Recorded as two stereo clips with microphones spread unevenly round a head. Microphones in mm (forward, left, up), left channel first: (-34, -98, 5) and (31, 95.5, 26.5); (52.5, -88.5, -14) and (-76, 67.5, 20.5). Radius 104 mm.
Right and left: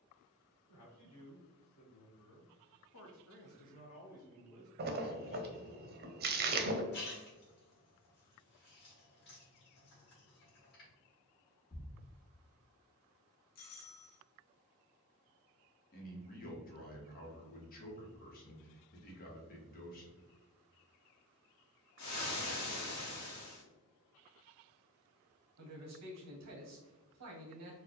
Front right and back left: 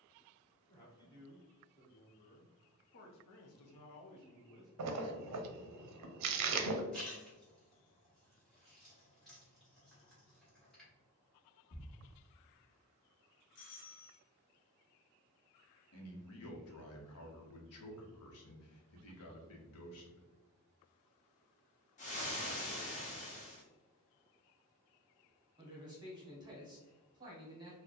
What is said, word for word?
Perhaps you, the viewer, or experience does not always mean wisdom. Any real dry powder would choke a person if he got a big dose of it.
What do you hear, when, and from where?
0.7 s a man speaking: 125° right, 1.8 m; by 4.7 s 15° right, 1.0 m
4.8 s a splash: 120° left, 0.5 m
6.9 s a splash: 145° right, 1.9 m
11.7 s a thud: 50° right, 1.2 m
13.6 s a doorbell: 100° right, 1.1 m
15.9 s a man speaking: 60° right, 1.0 m
22.0 s frying: 110° right, 1.2 m
25.6 s a man speaking: 60° left, 0.9 m